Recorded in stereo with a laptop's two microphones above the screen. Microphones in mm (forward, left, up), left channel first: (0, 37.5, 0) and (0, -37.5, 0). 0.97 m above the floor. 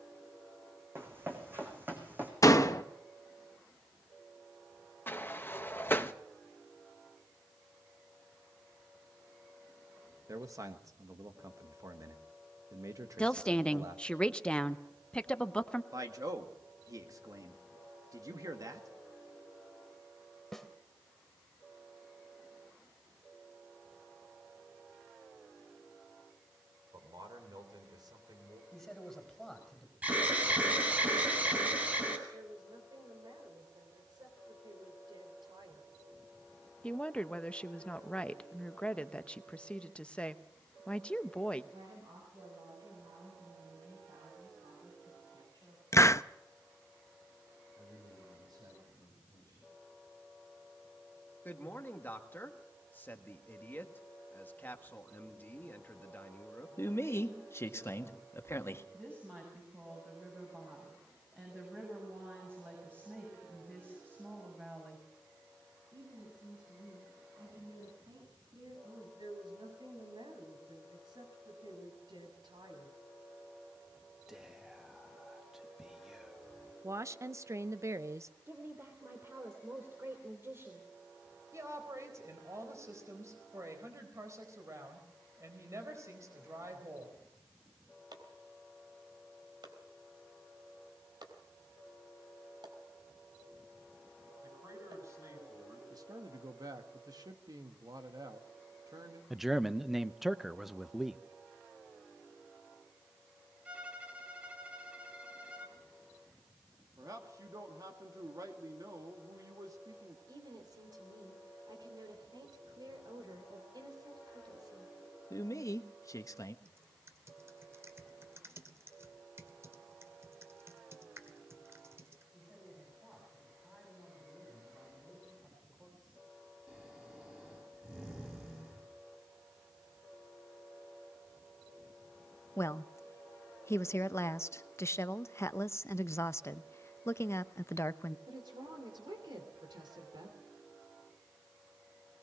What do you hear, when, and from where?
0.9 s running footsteps: 30° right (ahead or behind), 4.5 m; by 2.3 s 25° right (ahead or behind), 4 m
2.4 s a door slam: 50° left (ahead or behind), 0.7 m
5.1 s a sliding door: 30° left (ahead or behind), 0.6 m
10.3 s a man speaking: 45° right (ahead or behind), 1.3 m
13.2 s a woman speaking: 15° left (ahead or behind), 0.6 m
15.9 s a man speaking: 55° right (ahead or behind), 2 m
20.5 s a snare drum: 5° left (ahead or behind), 0.9 m
26.9 s a man speaking: 65° right (ahead or behind), 3 m
28.7 s a man speaking: 5° left (ahead or behind), 4 m
30.0 s an alarm: 20° right (ahead or behind), 4 m
32.3 s a woman speaking: 80° right, 4.5 m
36.8 s a woman speaking: 15° left (ahead or behind), 0.6 m
41.7 s a woman speaking: 65° right (ahead or behind), 8.5 m
45.9 s a hiss: 40° left (ahead or behind), 0.5 m
47.8 s a man speaking: 60° right (ahead or behind), 5 m
51.5 s a man speaking: 25° left (ahead or behind), 1.4 m
56.8 s a man speaking: 35° left (ahead or behind), 1.6 m
58.9 s a woman speaking: 25° right (ahead or behind), 7 m
65.9 s a woman speaking: 75° right (ahead or behind), 8.5 m
69.2 s a woman speaking: 85° right, 7 m
74.3 s whispering: 5° right (ahead or behind), 1.4 m
76.8 s a woman speaking: 40° right (ahead or behind), 0.6 m
78.5 s a woman speaking: 35° right (ahead or behind), 3 m
81.5 s a woman speaking: 45° right (ahead or behind), 4 m
88.1 s chopping: 80° right, 3 m
94.4 s a man speaking: 45° right (ahead or behind), 6 m
95.9 s a man speaking: 60° right (ahead or behind), 1.5 m
99.3 s a man speaking: 5° right (ahead or behind), 0.6 m
103.7 s a violin: 15° right (ahead or behind), 1.4 m
107.0 s a man speaking: 50° right (ahead or behind), 1.9 m
110.3 s a woman speaking: 65° right (ahead or behind), 4 m
115.3 s a man speaking: 45° left (ahead or behind), 1.2 m
116.7 s typing on a keyboard: 40° right (ahead or behind), 1.9 m
122.3 s a man speaking: 15° right (ahead or behind), 8 m
126.7 s snoring: 15° right (ahead or behind), 7 m
132.6 s a woman speaking: 40° left (ahead or behind), 0.6 m
138.3 s a woman speaking: 75° right (ahead or behind), 2.5 m